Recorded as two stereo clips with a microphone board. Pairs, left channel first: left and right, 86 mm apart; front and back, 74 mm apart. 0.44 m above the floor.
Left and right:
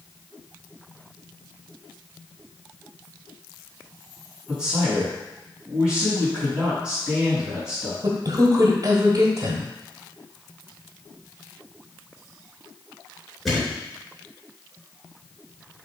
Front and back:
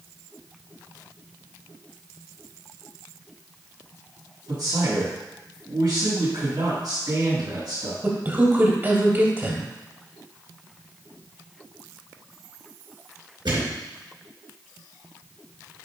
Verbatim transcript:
But sire, we simply could not stand that stuff. But who could ever get them?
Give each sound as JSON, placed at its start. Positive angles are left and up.
{"t": 4.5, "sound": "a man speaking", "azimuth_deg": -170, "distance_m": 3.0}
{"t": 8.0, "sound": "a man speaking", "azimuth_deg": -125, "distance_m": 1.6}
{"t": 13.4, "sound": "a thud", "azimuth_deg": 175, "distance_m": 3.0}